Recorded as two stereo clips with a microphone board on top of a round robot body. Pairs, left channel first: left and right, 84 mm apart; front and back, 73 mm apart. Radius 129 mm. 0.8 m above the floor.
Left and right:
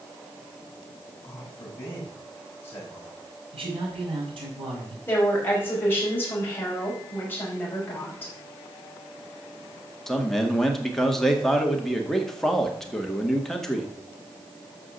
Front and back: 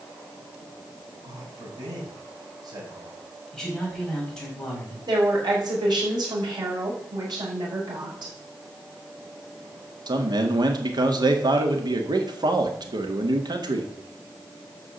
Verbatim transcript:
God forbid, said Paul. You should not be allowed to drink water. There were exhibitions from Harrow, which I never got. Some men went because they thought it would be a great frolic to go to a new country.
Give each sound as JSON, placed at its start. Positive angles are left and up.
{"t": 1.2, "sound": "a man speaking", "azimuth_deg": 155, "distance_m": 5.5}
{"t": 3.5, "sound": "a man speaking", "azimuth_deg": -80, "distance_m": 4.5}
{"t": 5.1, "sound": "a woman speaking", "azimuth_deg": 155, "distance_m": 5.5}
{"t": 10.1, "sound": "a man speaking", "azimuth_deg": 175, "distance_m": 2.0}